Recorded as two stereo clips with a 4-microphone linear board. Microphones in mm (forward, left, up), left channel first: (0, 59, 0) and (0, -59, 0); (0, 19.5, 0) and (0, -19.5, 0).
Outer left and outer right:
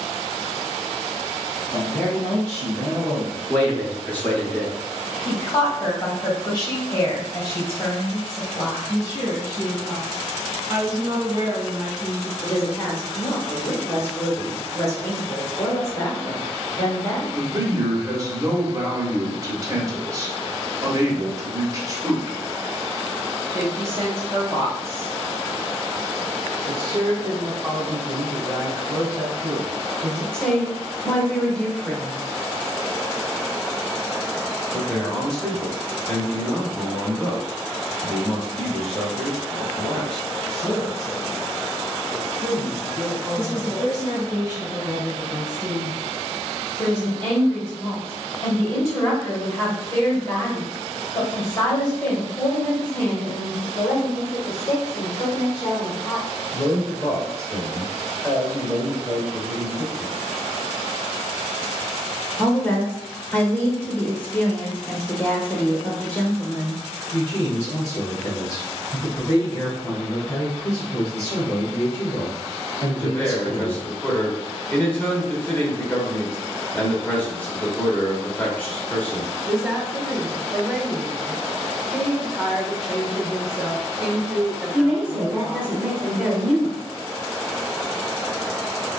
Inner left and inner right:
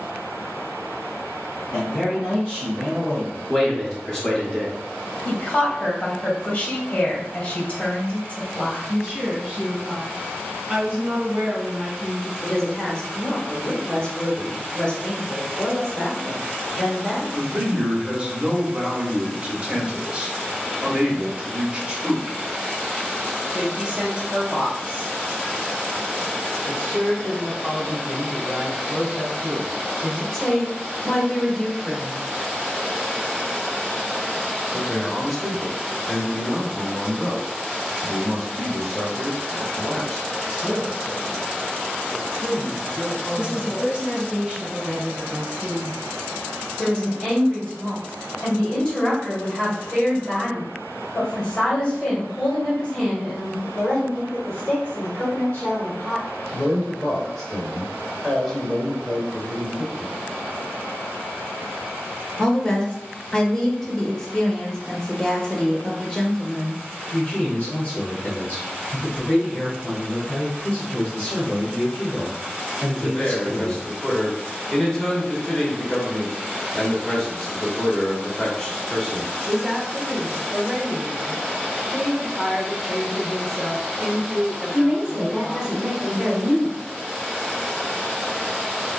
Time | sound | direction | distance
1.7 | a man speaking | 5° left (ahead or behind) | 1.7 m
3.5 | a man speaking | 15° left (ahead or behind) | 1.9 m
5.2 | a woman speaking | 30° left (ahead or behind) | 1.9 m
8.9 | a woman speaking | 20° right (ahead or behind) | 1.8 m
12.4 | a woman speaking | 25° left (ahead or behind) | 1.5 m
17.4 | a man speaking | 30° right (ahead or behind) | 1.1 m
23.5 | a woman speaking | 25° right (ahead or behind) | 1.5 m
26.7 | a man speaking | 10° right (ahead or behind) | 1.7 m
30.3 | a woman speaking | 5° left (ahead or behind) | 1.0 m
34.7 | a man speaking | 5° left (ahead or behind) | 1.4 m
40.5 | a man speaking | 25° right (ahead or behind) | 1.8 m
43.4 | a woman speaking | 20° right (ahead or behind) | 1.8 m
46.8 | a woman speaking | 25° left (ahead or behind) | 1.9 m
53.8 | a woman speaking | 35° left (ahead or behind) | 1.2 m
56.5 | a man speaking | 5° left (ahead or behind) | 1.3 m
62.4 | a woman speaking | 15° left (ahead or behind) | 1.0 m
67.1 | a man speaking | 30° left (ahead or behind) | 1.5 m
73.0 | a man speaking | 15° left (ahead or behind) | 1.2 m
79.5 | a woman speaking | 5° right (ahead or behind) | 0.9 m
84.7 | a woman speaking | 15° right (ahead or behind) | 1.0 m